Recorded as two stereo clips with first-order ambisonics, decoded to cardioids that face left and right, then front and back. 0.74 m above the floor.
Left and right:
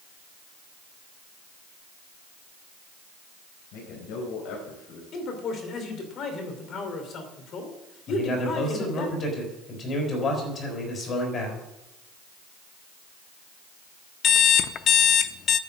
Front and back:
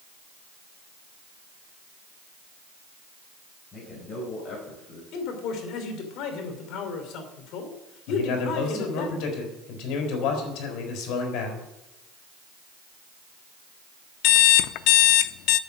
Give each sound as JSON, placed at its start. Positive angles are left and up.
{"t": 3.7, "sound": "a man speaking", "azimuth_deg": 70, "distance_m": 4.0}
{"t": 5.1, "sound": "a man speaking", "azimuth_deg": 35, "distance_m": 2.5}
{"t": 8.1, "sound": "a man speaking", "azimuth_deg": 25, "distance_m": 4.0}
{"t": 14.2, "sound": "an alarm clock", "azimuth_deg": 30, "distance_m": 0.5}